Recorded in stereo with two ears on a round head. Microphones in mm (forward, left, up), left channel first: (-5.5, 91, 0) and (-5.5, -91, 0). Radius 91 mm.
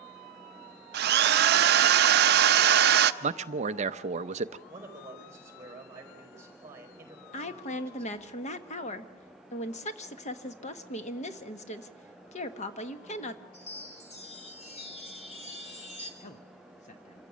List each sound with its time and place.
0.9 s a drill: 50° right (ahead or behind), 0.6 m
3.2 s a man speaking: 35° right (ahead or behind), 0.6 m
4.7 s a man speaking: 10° right (ahead or behind), 4.5 m
7.3 s a woman speaking: 35° left (ahead or behind), 1.3 m
13.5 s a chime: 35° left (ahead or behind), 2.5 m
16.2 s a man speaking: 35° left (ahead or behind), 1.0 m